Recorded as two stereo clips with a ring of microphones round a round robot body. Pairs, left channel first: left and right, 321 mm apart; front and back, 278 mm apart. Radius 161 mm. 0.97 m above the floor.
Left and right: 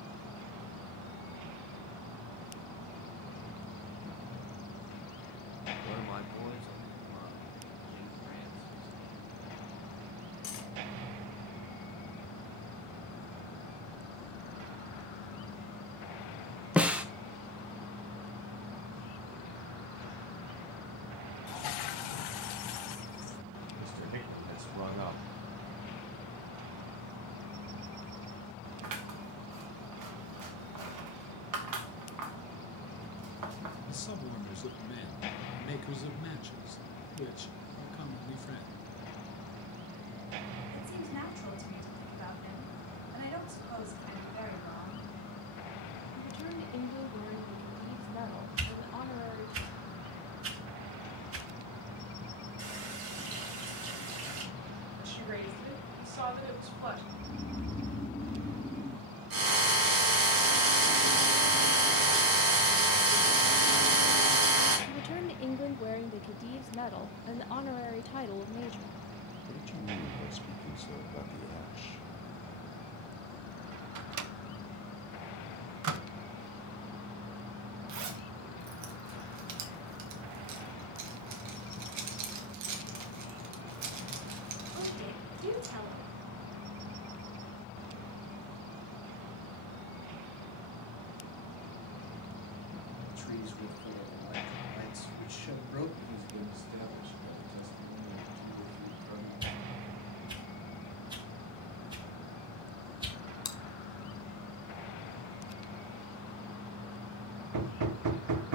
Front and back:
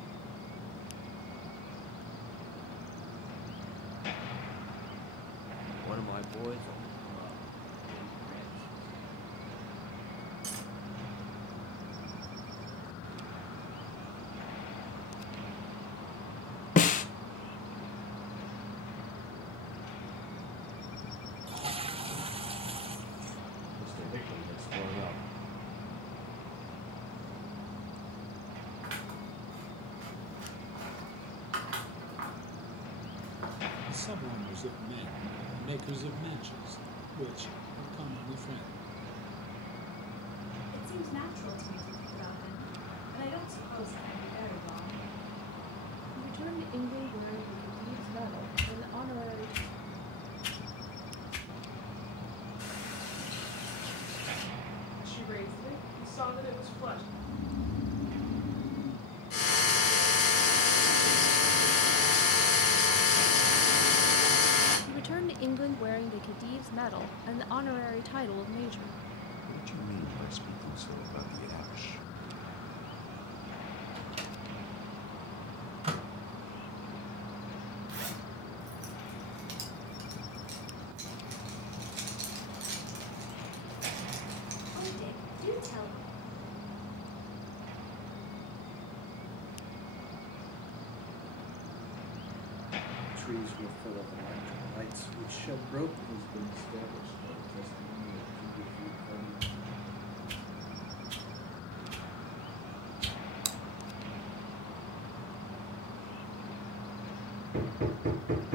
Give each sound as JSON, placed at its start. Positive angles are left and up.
{"t": 5.8, "sound": "a man speaking", "azimuth_deg": 20, "distance_m": 0.7}
{"t": 10.4, "sound": "cutlery clinking", "azimuth_deg": 135, "distance_m": 1.4}
{"t": 16.8, "sound": "a snare drum", "azimuth_deg": -10, "distance_m": 0.6}
{"t": 21.5, "sound": "a toilet flushing", "azimuth_deg": 110, "distance_m": 0.6}
{"t": 23.8, "sound": "a man speaking", "azimuth_deg": -110, "distance_m": 0.9}
{"t": 28.8, "sound": "scissors", "azimuth_deg": -125, "distance_m": 1.7}
{"t": 33.9, "sound": "a man speaking", "azimuth_deg": 120, "distance_m": 1.0}
{"t": 40.7, "sound": "a woman speaking", "azimuth_deg": -55, "distance_m": 4.0}
{"t": 46.2, "sound": "a woman speaking", "azimuth_deg": 120, "distance_m": 1.3}
{"t": 48.6, "sound": "a whoosh", "azimuth_deg": -40, "distance_m": 1.2}
{"t": 52.6, "sound": "a running tap", "azimuth_deg": -70, "distance_m": 3.5}
{"t": 55.0, "sound": "a woman speaking", "azimuth_deg": -75, "distance_m": 2.5}
{"t": 57.1, "sound": "snoring", "azimuth_deg": 5, "distance_m": 0.9}
{"t": 59.3, "sound": "a drill", "azimuth_deg": -65, "distance_m": 4.5}
{"t": 64.9, "sound": "a woman speaking", "azimuth_deg": 25, "distance_m": 0.5}
{"t": 69.5, "sound": "a man speaking", "azimuth_deg": 20, "distance_m": 0.9}
{"t": 74.0, "sound": "a microwave", "azimuth_deg": -110, "distance_m": 0.8}
{"t": 77.9, "sound": "a zipper", "azimuth_deg": -125, "distance_m": 1.5}
{"t": 84.8, "sound": "a woman speaking", "azimuth_deg": -40, "distance_m": 2.0}
{"t": 93.0, "sound": "a man speaking", "azimuth_deg": 100, "distance_m": 2.5}
{"t": 96.0, "sound": "a man speaking", "azimuth_deg": -110, "distance_m": 1.7}
{"t": 99.4, "sound": "a whoosh", "azimuth_deg": -165, "distance_m": 1.5}
{"t": 103.5, "sound": "chewing", "azimuth_deg": 165, "distance_m": 0.7}
{"t": 107.5, "sound": "hammering", "azimuth_deg": -115, "distance_m": 0.9}